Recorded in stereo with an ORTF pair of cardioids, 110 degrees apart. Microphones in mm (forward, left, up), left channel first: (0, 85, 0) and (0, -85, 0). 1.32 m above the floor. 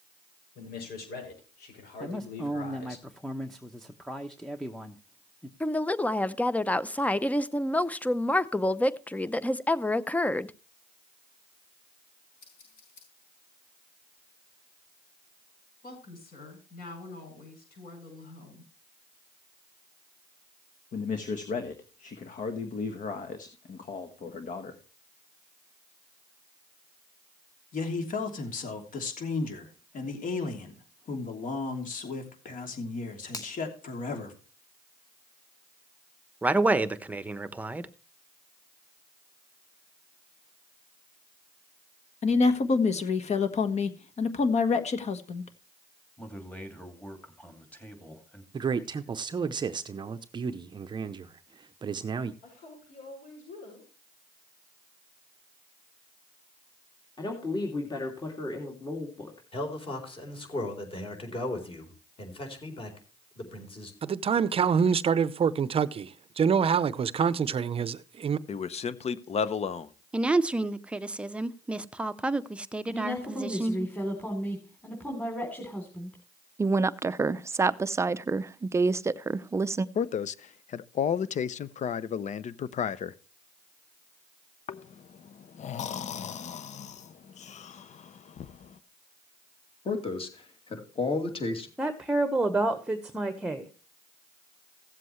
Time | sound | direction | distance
0.6 | a man speaking | 70° left | 7 m
2.0 | a man speaking | straight ahead | 0.8 m
5.6 | a woman speaking | 10° left | 0.6 m
12.4 | scissors | 70° left | 8 m
15.8 | a woman speaking | 60° left | 8 m
20.9 | a man speaking | 50° left | 1.3 m
27.7 | a man speaking | 50° left | 3 m
33.3 | a finger snap | 25° left | 3 m
36.4 | a man speaking | 10° right | 1.0 m
42.2 | a woman speaking | 40° left | 1.4 m
46.2 | a man speaking | 10° left | 2.5 m
48.5 | a man speaking | 30° right | 0.7 m
52.4 | a woman speaking | 55° left | 6 m
57.2 | a woman speaking | 25° left | 2.5 m
59.5 | a man speaking | 35° left | 4 m
64.0 | a man speaking | 35° right | 0.7 m
68.5 | a man speaking | 40° left | 0.9 m
70.1 | a woman speaking | 5° right | 0.7 m
72.9 | a woman speaking | 10° left | 3 m
76.6 | a woman speaking | 15° right | 0.6 m
80.0 | a man speaking | 45° left | 0.7 m
84.7 | snoring | 45° left | 0.6 m
89.8 | a man speaking | 35° left | 2.5 m
91.8 | a woman speaking | 5° right | 1.2 m